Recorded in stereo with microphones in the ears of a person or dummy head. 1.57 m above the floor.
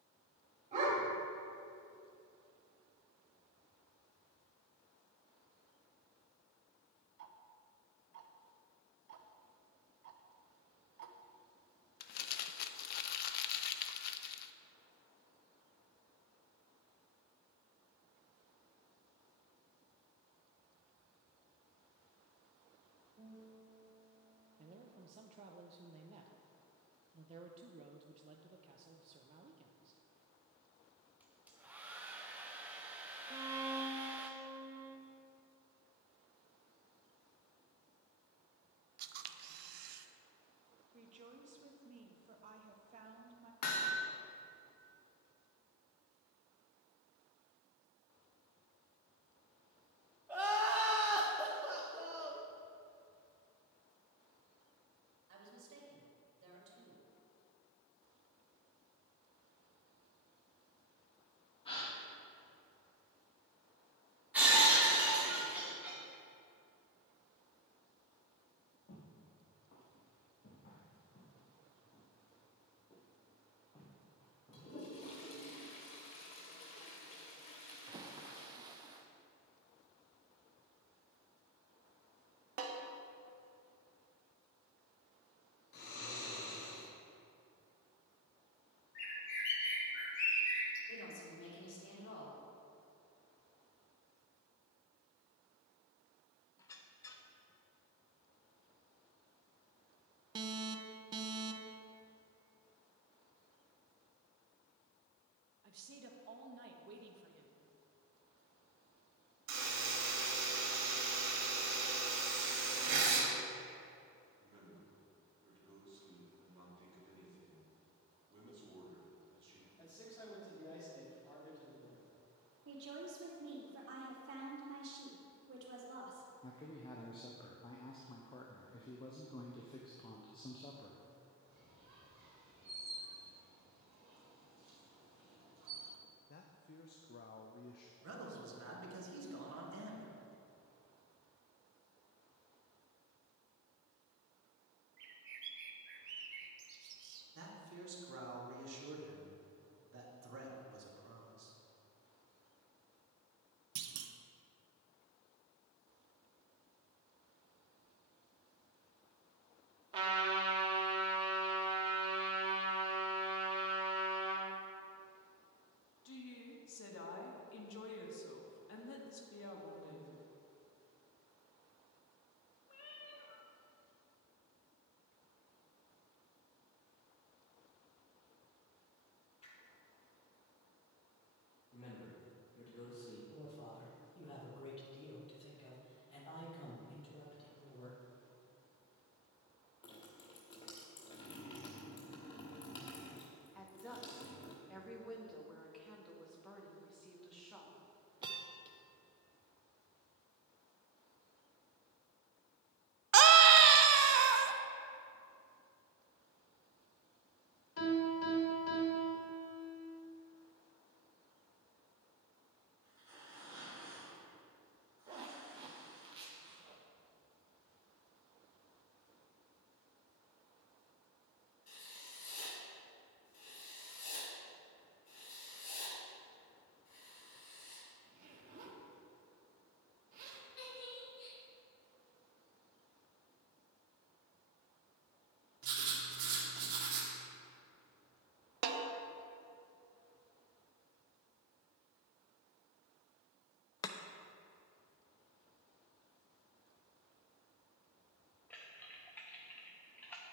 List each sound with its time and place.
0.7 s a dog barking: 40° right (ahead or behind), 2 m
7.2 s ticking: 60° right (ahead or behind), 0.7 m
12.0 s crumpling: 55° left (ahead or behind), 0.6 m
23.2 s a guitar: 30° right (ahead or behind), 1.4 m
24.6 s a man speaking: 40° right (ahead or behind), 0.6 m
31.2 s a hair dryer: 5° right (ahead or behind), 0.6 m
33.3 s a violin: 20° right (ahead or behind), 0.8 m
39.0 s a camera shutter: 60° right (ahead or behind), 0.7 m
40.9 s a woman speaking: 35° right (ahead or behind), 1.1 m
43.6 s hammering: 60° left (ahead or behind), 1.4 m
50.3 s crying: 10° right (ahead or behind), 1.4 m
55.3 s a woman speaking: 75° right (ahead or behind), 3 m
61.6 s a gasp: 35° left (ahead or behind), 2 m
64.3 s breaking glass: 5° right (ahead or behind), 2 m
68.9 s footsteps: 60° left (ahead or behind), 3.5 m; by 75.5 s 10° left (ahead or behind), 4 m
74.5 s a toilet flushing: 40° left (ahead or behind), 1.9 m
77.7 s a splash: 15° right (ahead or behind), 0.6 m
82.6 s a snare drum: 45° right (ahead or behind), 1.0 m
85.7 s snoring: 65° left (ahead or behind), 2.5 m
89.0 s a bird: 70° left (ahead or behind), 1.7 m
90.9 s a woman speaking: 80° left, 4 m
96.6 s a squeak: 15° left (ahead or behind), 0.6 m
100.3 s an alarm: 25° right (ahead or behind), 0.7 m
105.6 s a woman speaking: 60° right (ahead or behind), 1.4 m
109.5 s a buzzer: 70° right (ahead or behind), 4 m
114.4 s a man speaking: 25° right (ahead or behind), 3.5 m
119.8 s a man speaking: 25° left (ahead or behind), 3.5 m
122.7 s a woman speaking: 75° right (ahead or behind), 3 m
126.4 s a man speaking: 30° left (ahead or behind), 0.8 m
131.4 s a squeak: 50° right (ahead or behind), 3.5 m
136.3 s a man speaking: 55° left (ahead or behind), 0.6 m
138.0 s a man speaking: 85° right, 2.5 m
145.0 s a bird: 55° right (ahead or behind), 0.7 m
147.3 s a man speaking: 75° right (ahead or behind), 2.5 m
153.8 s a clunk: 65° right (ahead or behind), 0.8 m
159.9 s a trumpet: 25° right (ahead or behind), 1.3 m
166.1 s a woman speaking: 80° left, 1.8 m
172.7 s a cat meowing: 35° left (ahead or behind), 1.4 m
179.4 s a whoosh: 40° left (ahead or behind), 1.4 m
181.7 s a man speaking: 45° left (ahead or behind), 2 m
183.3 s a man speaking: 35° left (ahead or behind), 2.5 m
189.8 s dripping: 25° left (ahead or behind), 1.3 m
193.6 s a woman speaking: 5° left (ahead or behind), 2.0 m
198.2 s a bell: 20° right (ahead or behind), 0.6 m
203.1 s a scream: 75° right (ahead or behind), 0.5 m
207.8 s a piano: 80° left, 2 m
212.8 s tearing paper: 10° right (ahead or behind), 4 m
215.1 s a zipper: 25° right (ahead or behind), 0.9 m
221.7 s writing: 50° left (ahead or behind), 2.5 m
228.0 s a zipper: 55° right (ahead or behind), 1.7 m
230.6 s a giggle: 65° left (ahead or behind), 4 m
235.6 s writing: 60° right (ahead or behind), 2.5 m
238.6 s a snare drum: 65° right (ahead or behind), 1.1 m
243.8 s chopping: 20° left (ahead or behind), 0.7 m
248.5 s typing on a keyboard: 15° left (ahead or behind), 1.3 m